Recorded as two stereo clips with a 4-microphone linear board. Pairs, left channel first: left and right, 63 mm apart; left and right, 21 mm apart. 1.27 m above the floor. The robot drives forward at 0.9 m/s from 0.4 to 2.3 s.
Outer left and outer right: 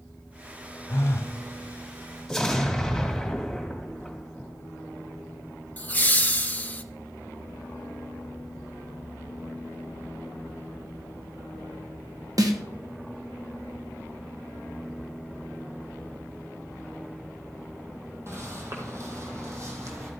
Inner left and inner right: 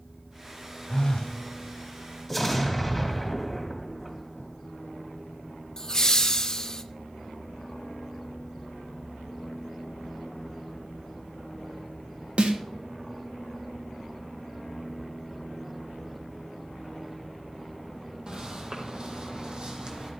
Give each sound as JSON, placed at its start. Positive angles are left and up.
{"t": 0.9, "sound": "a phone buzzing", "side_deg": 50, "distance_m": 0.7}
{"t": 2.3, "sound": "an explosion", "side_deg": 5, "distance_m": 2.0}
{"t": 5.8, "sound": "laughter", "side_deg": 25, "distance_m": 0.8}
{"t": 12.4, "sound": "a snare drum", "side_deg": -90, "distance_m": 1.0}
{"t": 18.3, "sound": "footsteps", "side_deg": -45, "distance_m": 1.8}